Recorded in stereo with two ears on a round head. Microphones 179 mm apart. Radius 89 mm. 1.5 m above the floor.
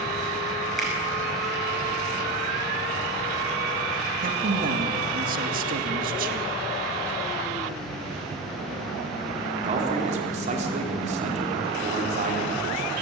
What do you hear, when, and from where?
0.8 s a finger snap: centre (ahead or behind), 9.5 m
4.2 s a man speaking: 45° right (ahead or behind), 2.5 m
9.5 s a man speaking: 35° right (ahead or behind), 4.5 m